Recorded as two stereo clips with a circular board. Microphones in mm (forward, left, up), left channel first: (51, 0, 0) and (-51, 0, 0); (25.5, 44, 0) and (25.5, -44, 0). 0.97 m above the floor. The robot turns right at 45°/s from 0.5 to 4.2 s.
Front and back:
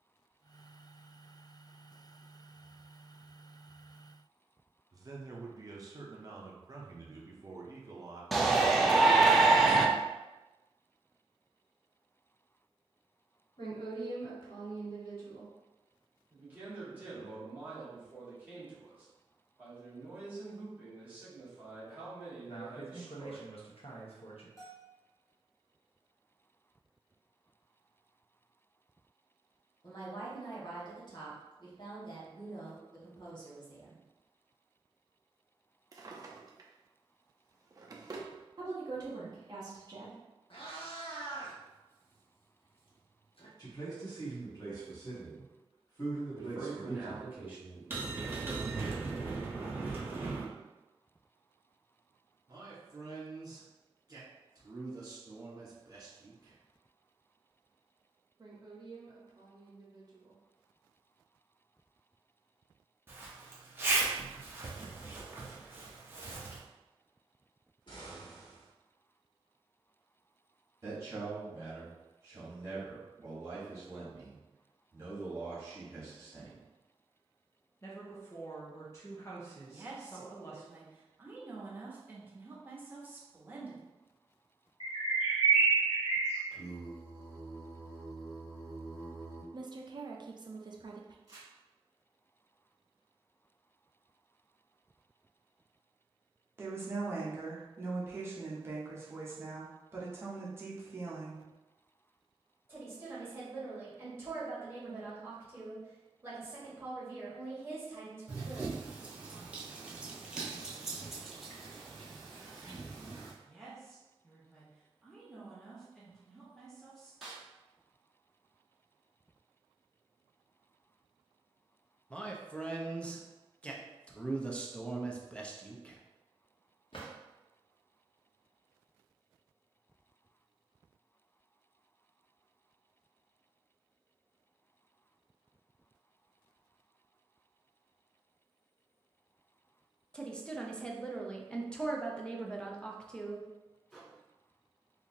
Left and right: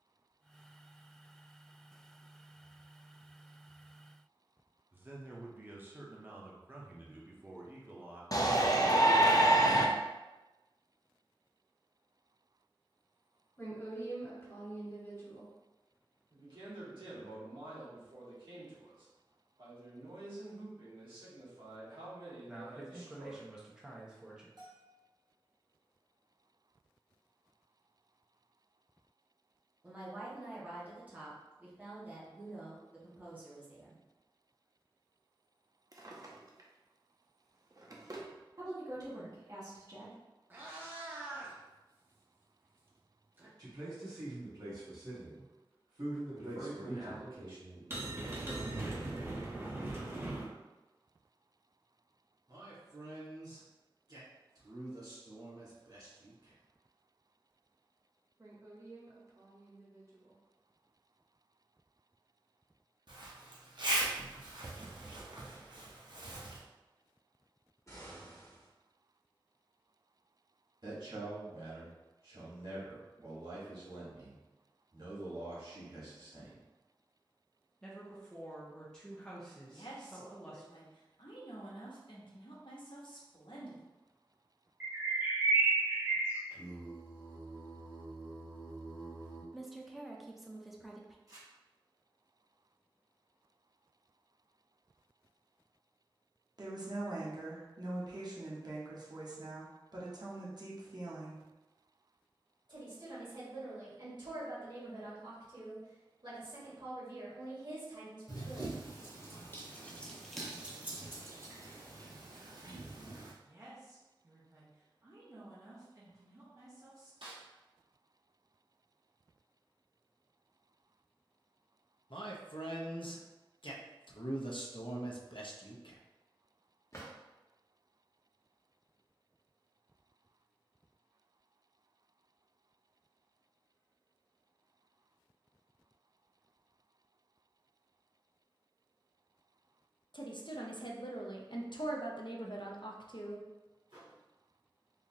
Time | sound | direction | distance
4.9 | a man speaking | 145° right | 0.7 m
8.3 | a shout | 90° left | 0.6 m
13.6 | a woman speaking | 35° left | 1.8 m
16.3 | a man speaking | 110° right | 1.8 m
22.5 | a man speaking | 10° right | 0.9 m
24.6 | a bell | 60° right | 1.3 m
29.8 | a woman speaking | 20° right | 1.2 m
35.9 | a drawer | 130° right | 0.5 m
38.6 | a woman speaking | 130° right | 1.5 m
40.5 | a cat meowing | 25° right | 0.8 m
43.6 | a man speaking | 45° right | 1.7 m
46.4 | a man speaking | 110° right | 1.7 m
47.9 | a bell | 125° right | 0.8 m
52.5 | a man speaking | 125° right | 1.8 m
58.4 | a woman speaking | 140° right | 1.0 m
63.1 | a zipper | 115° right | 0.8 m
67.9 | an explosion | 35° left | 1.4 m
70.8 | a man speaking | 120° right | 1.8 m
77.8 | a woman speaking | 20° left | 0.7 m
79.7 | a woman speaking | 110° left | 1.0 m
84.8 | a bird | 20° right | 1.1 m
86.5 | singing | 55° right | 1.6 m
89.5 | a woman speaking | straight behind | 0.5 m
91.3 | crumpling | 130° right | 1.7 m
96.6 | a woman speaking | 120° right | 1.0 m
102.7 | a woman speaking | 115° right | 1.6 m
108.3 | running footsteps | 110° left | 1.5 m
113.4 | a woman speaking | 85° right | 0.9 m
117.2 | a snare drum | 90° right | 1.8 m
122.1 | a man speaking | 80° left | 0.6 m
126.9 | a drawer | 35° left | 0.9 m
140.1 | a woman speaking | 80° left | 0.5 m
143.9 | a microwave | 80° right | 1.8 m